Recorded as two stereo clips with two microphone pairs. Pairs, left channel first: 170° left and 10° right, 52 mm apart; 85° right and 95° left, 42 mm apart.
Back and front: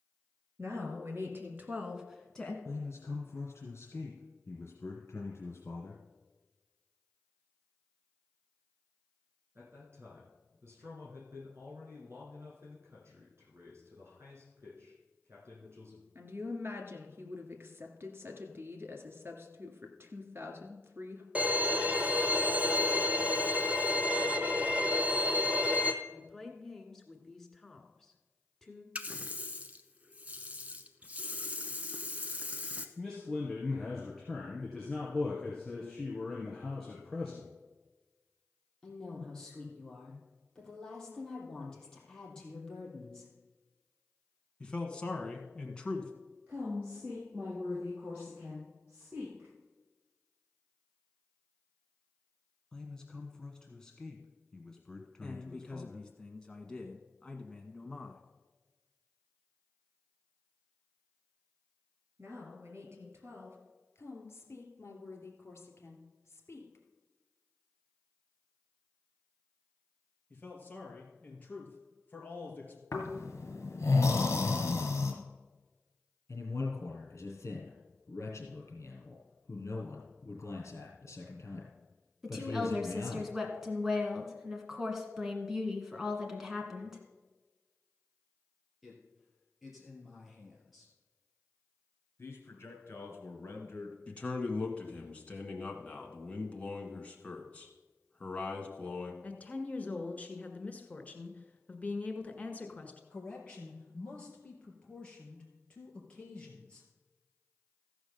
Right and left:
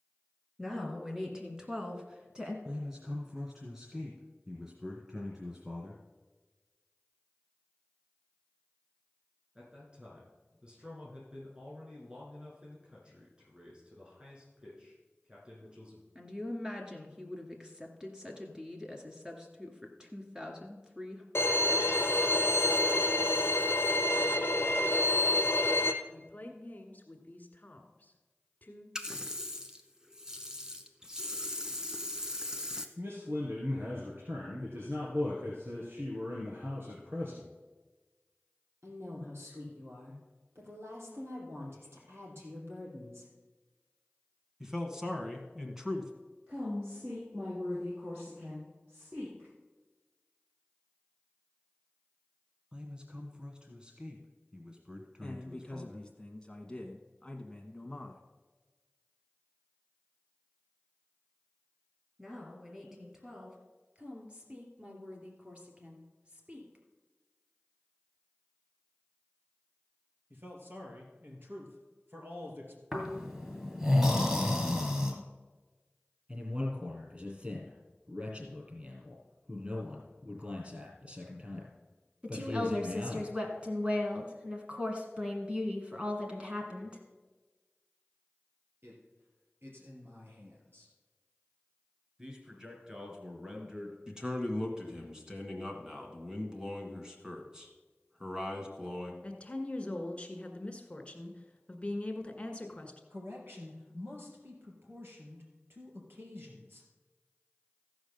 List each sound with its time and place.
0.6 s a woman speaking: 15° left, 3 m; by 2.5 s 130° left, 1.4 m
2.6 s a man speaking: 165° left, 2.5 m
9.6 s a man speaking: 30° left, 5.5 m
16.1 s a woman speaking: 25° left, 1.8 m
21.4 s a violin: 75° right, 1.0 m
26.1 s a woman speaking: 110° right, 1.5 m
28.9 s a running tap: 30° left, 0.8 m
33.0 s a man speaking: 90° left, 2 m
38.8 s a woman speaking: 95° left, 4 m
44.6 s a man speaking: 140° left, 1.2 m
46.5 s a woman speaking: 55° left, 6 m
52.7 s a man speaking: 110° left, 1.1 m
55.2 s a man speaking: 135° right, 1.1 m
62.2 s a woman speaking: 15° left, 3 m
64.0 s a woman speaking: 140° left, 2.5 m
70.3 s a man speaking: 115° left, 3 m
72.9 s snoring: 165° left, 2 m
76.3 s a man speaking: 150° left, 3 m
82.2 s a woman speaking: 65° left, 1.6 m
88.8 s a man speaking: 75° left, 2.5 m
92.2 s a man speaking: 160° left, 2.5 m
94.1 s a man speaking: 140° left, 1.6 m
99.2 s a woman speaking: 140° right, 1.4 m
103.1 s a man speaking: 100° left, 3.5 m